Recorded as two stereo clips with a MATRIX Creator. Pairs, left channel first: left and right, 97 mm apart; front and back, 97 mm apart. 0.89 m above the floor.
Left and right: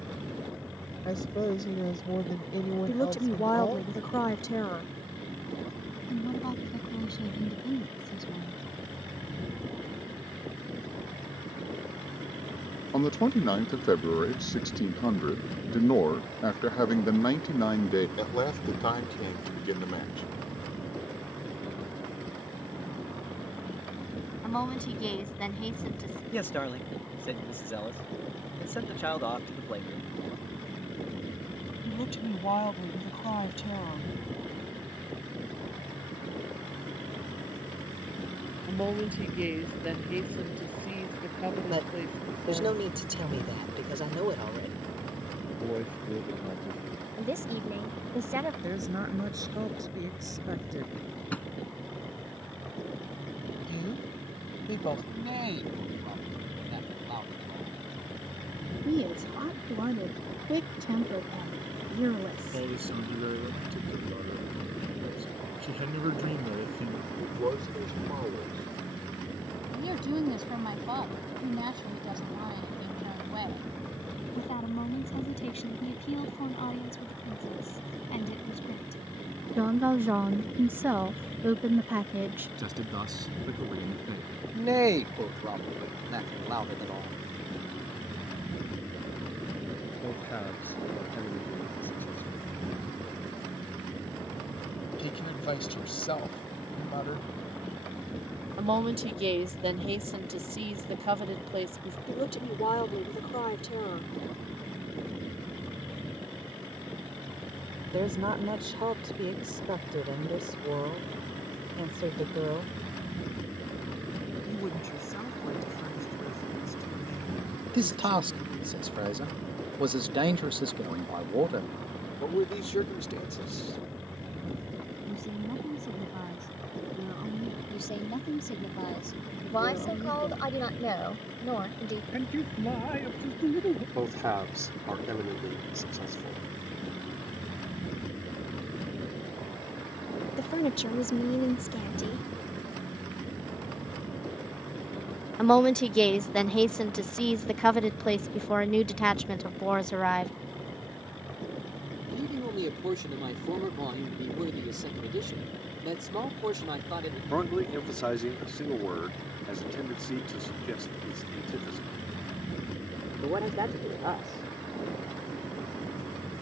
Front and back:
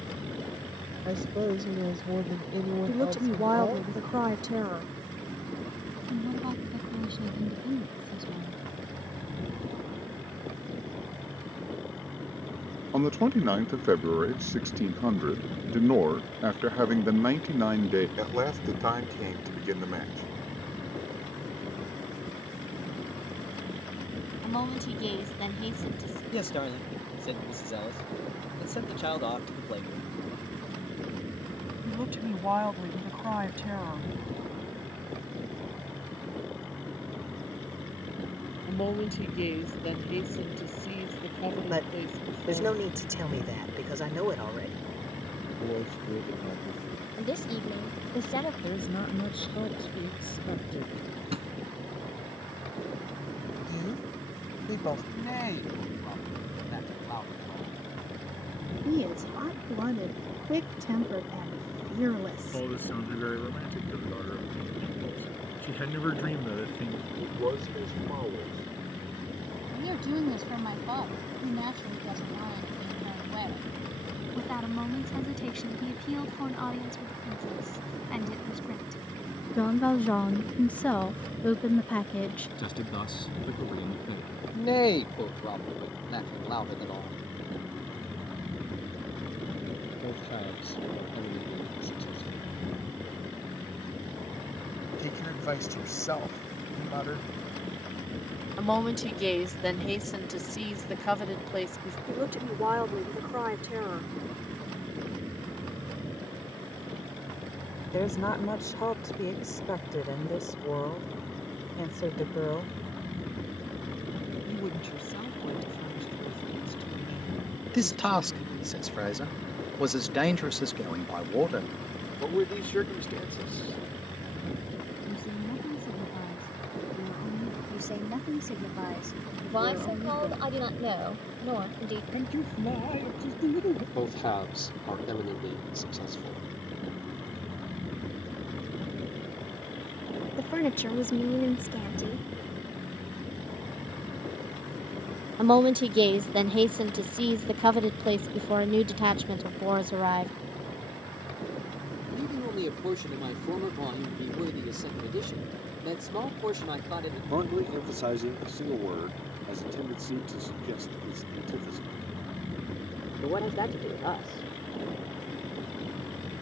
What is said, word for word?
I suppose he knows more than anyone else. He looked at me wildly with a cry of terror. And what about the Declaration of Independence, Sister? On the twenty-ninth of February, sixteen hundred, De Noort, after having the ninety-nine day... At last the time came to begin the match. A moment he gazed, then hastened to... Yes, darling, said Missus Ellis, and sent the child off to the playground. He looked at me wildly with a cry of terror. A moment he gazed, then hastened to seize the coveted but place before there's no need to tell me that, because I know it already. The boy stood upon his feet. And this evening, the seventh... There's not much help to be expected. You? We both... Nay, quoth Robert, laughing louder than all. He is hot-blooded, quick-tempered, and fearless. All this sounded very romantic to the daughter of the town pupils. She had never dreamed that a thing... It was as follows. We are doing this for my father, who naturally doesn't want anything thrown away. Without a moment's hesitation, he appealed for an audience with the princess, and it was granted. Jean Valjean himself opened the package. Tested thus, the Korean failed. Nay, quoth Robin Hood, laughing louder than all. Both halves are eminently successful. Take your advice yourself, he muttered. A moment he gazed, then hastened to seize the coveted place before... He looked at me wildly with a cry of terror. There's not much help to be expected in this world, answered the girl. You wouldn't yourself like to furnish residence to a man. This task, says Fraser, was as dangerous as going by water. What were these circumstances? You say nothing signifies. We are only... You say nothing signifies. Why so called, I do not know, nor, indeed... And to fly up just a little... Both halves are eminently successful. The furniture was mean and scanty. A moment he gazed, then hastened to seize the coveted place before a new detachment of Boers arrived. Leaving only a portion of my former volume to be worthy a second edition, that small portion I thought it... Strongly emphasizing a single word has a tendency to suggest its antithesis. But what has that to do with us?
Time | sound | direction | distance
1.1 | a woman speaking | 135° left | ?
2.9 | a woman speaking | 140° left | ?
6.1 | a woman speaking | 140° left | ?
12.9 | a man speaking | 125° left | ?
18.2 | a man speaking | 125° left | ?
24.4 | a woman speaking | 10° left | ?
26.3 | a man speaking | 20° left | ?
31.9 | a woman speaking | 105° left | ?
38.7 | a woman speaking | 15° right | ?
41.7 | a man speaking | 115° right | ?
45.5 | a man speaking | 15° right | ?
47.2 | a woman speaking | 30° right | ?
48.6 | a woman speaking | 35° right | ?
51.0 | a drawer | 165° left | ?
53.7 | a woman speaking | 50° left | ?
55.1 | a man speaking | 60° right | ?
58.9 | a woman speaking | 125° right | ?
62.5 | a man speaking | 70° right | ?
67.2 | a man speaking | 135° right | ?
69.7 | a woman speaking | 135° right | ?
74.3 | a woman speaking | 85° left | ?
79.6 | a woman speaking | 55° right | ?
82.6 | a man speaking | 40° right | ?
84.5 | a man speaking | 35° right | ?
90.0 | a man speaking | 20° left | ?
95.0 | a woman speaking | 60° left | ?
98.6 | a woman speaking | 90° right | ?
102.1 | a woman speaking | 110° left | ?
107.9 | a woman speaking | 55° right | ?
114.5 | a woman speaking | 25° left | ?
117.7 | a man speaking | 95° right | ?
122.2 | a man speaking | 75° left | ?
125.1 | a woman speaking | 30° right | ?
127.7 | a woman speaking | 115° left | ?
129.5 | a woman speaking | 145° left | ?
132.1 | a man speaking | 20° left | ?
133.9 | a man speaking | 30° right | ?
140.4 | a woman speaking | 70° left | ?
145.4 | a woman speaking | 170° left | ?
152.1 | a man speaking | 135° right | ?
157.3 | a man speaking | 170° left | ?
163.2 | a man speaking | 40° right | ?